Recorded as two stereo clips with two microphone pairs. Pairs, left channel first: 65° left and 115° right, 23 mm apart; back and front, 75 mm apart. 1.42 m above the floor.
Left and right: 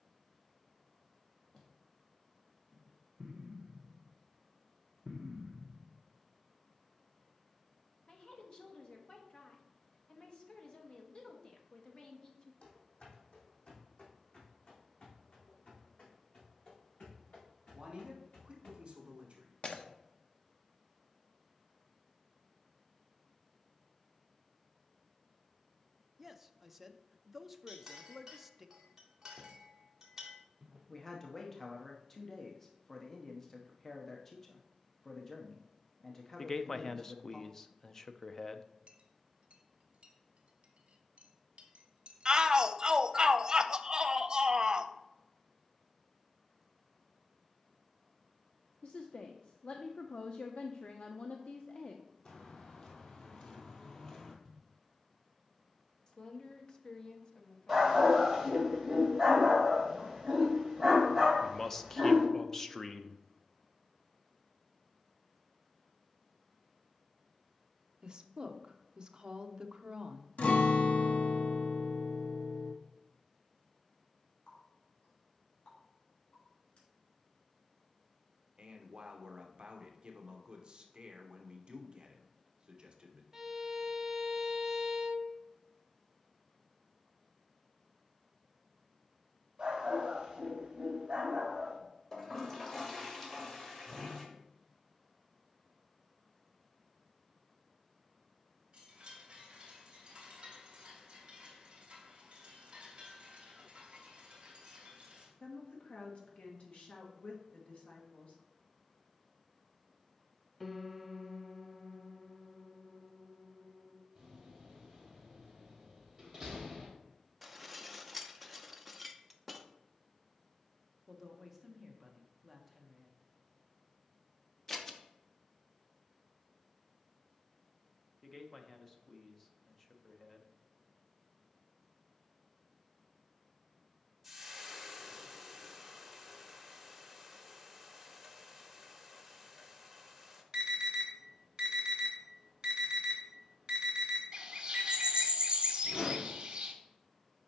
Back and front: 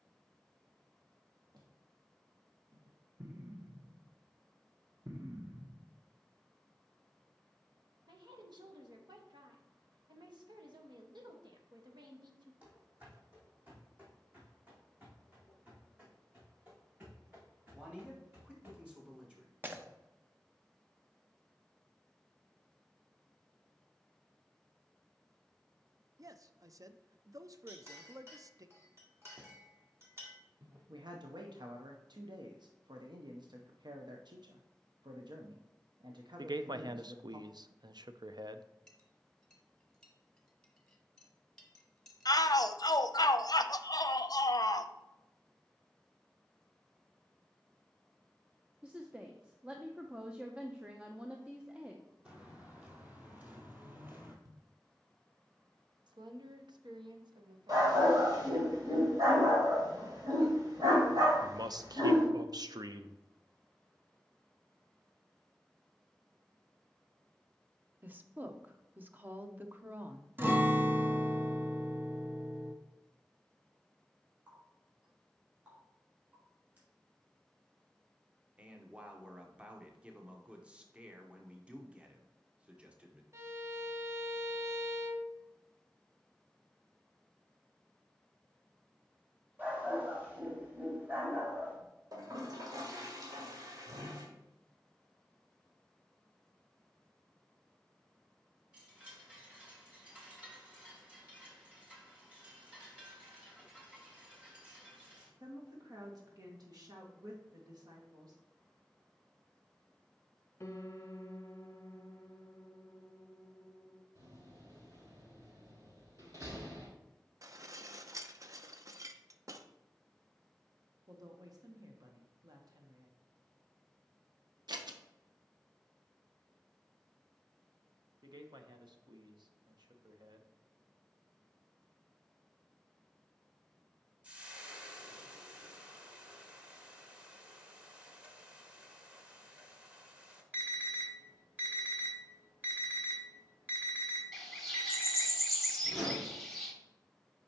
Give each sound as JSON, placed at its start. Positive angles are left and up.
{"t": 1.5, "sound": "footsteps", "azimuth_deg": 10, "distance_m": 3.0}
{"t": 3.2, "sound": "an explosion", "azimuth_deg": -45, "distance_m": 0.8}
{"t": 8.1, "sound": "a woman speaking", "azimuth_deg": 15, "distance_m": 1.3}
{"t": 12.6, "sound": "running footsteps", "azimuth_deg": 70, "distance_m": 3.0}
{"t": 17.7, "sound": "a man speaking", "azimuth_deg": -75, "distance_m": 2.5}
{"t": 19.6, "sound": "breaking glass", "azimuth_deg": 50, "distance_m": 0.7}
{"t": 26.2, "sound": "a man speaking", "azimuth_deg": -35, "distance_m": 0.5}
{"t": 27.7, "sound": "a clink", "azimuth_deg": -50, "distance_m": 2.0}
{"t": 29.4, "sound": "footsteps", "azimuth_deg": -30, "distance_m": 1.7}
{"t": 30.9, "sound": "a man speaking", "azimuth_deg": -10, "distance_m": 0.8}
{"t": 36.4, "sound": "a man speaking", "azimuth_deg": -5, "distance_m": 0.5}
{"t": 38.9, "sound": "a clink", "azimuth_deg": -95, "distance_m": 1.3}
{"t": 42.2, "sound": "a shout", "azimuth_deg": -175, "distance_m": 0.5}
{"t": 48.8, "sound": "a woman speaking", "azimuth_deg": 70, "distance_m": 0.6}
{"t": 52.2, "sound": "footsteps", "azimuth_deg": 70, "distance_m": 2.5}
{"t": 54.5, "sound": "a thud", "azimuth_deg": 0, "distance_m": 2.5}
{"t": 56.1, "sound": "a woman speaking", "azimuth_deg": 10, "distance_m": 0.9}
{"t": 57.7, "sound": "a dog barking", "azimuth_deg": -20, "distance_m": 2.5}
{"t": 61.4, "sound": "a man speaking", "azimuth_deg": -5, "distance_m": 0.7}
{"t": 68.0, "sound": "a woman speaking", "azimuth_deg": -60, "distance_m": 0.8}
{"t": 70.4, "sound": "a guitar", "azimuth_deg": 60, "distance_m": 0.8}
{"t": 74.5, "sound": "a running tap", "azimuth_deg": 70, "distance_m": 4.0}
{"t": 78.6, "sound": "a man speaking", "azimuth_deg": -70, "distance_m": 0.9}
{"t": 83.3, "sound": "a violin", "azimuth_deg": -40, "distance_m": 0.8}
{"t": 89.6, "sound": "a dog barking", "azimuth_deg": -55, "distance_m": 3.0}
{"t": 92.1, "sound": "a toilet flushing", "azimuth_deg": 0, "distance_m": 1.9}
{"t": 98.7, "sound": "a chime", "azimuth_deg": -70, "distance_m": 2.5}
{"t": 105.4, "sound": "a woman speaking", "azimuth_deg": 35, "distance_m": 1.9}
{"t": 110.6, "sound": "a piano", "azimuth_deg": 140, "distance_m": 0.5}
{"t": 114.2, "sound": "a door slam", "azimuth_deg": -30, "distance_m": 4.0}
{"t": 117.4, "sound": "dishes clattering", "azimuth_deg": -25, "distance_m": 0.6}
{"t": 121.1, "sound": "a woman speaking", "azimuth_deg": -30, "distance_m": 1.0}
{"t": 124.7, "sound": "scissors", "azimuth_deg": -5, "distance_m": 0.9}
{"t": 128.2, "sound": "a man speaking", "azimuth_deg": -15, "distance_m": 1.0}
{"t": 134.2, "sound": "frying", "azimuth_deg": -35, "distance_m": 1.2}
{"t": 140.5, "sound": "an alarm", "azimuth_deg": -65, "distance_m": 3.0}
{"t": 144.3, "sound": "a bird", "azimuth_deg": -90, "distance_m": 1.3}
{"t": 145.8, "sound": "a whoosh", "azimuth_deg": 70, "distance_m": 3.5}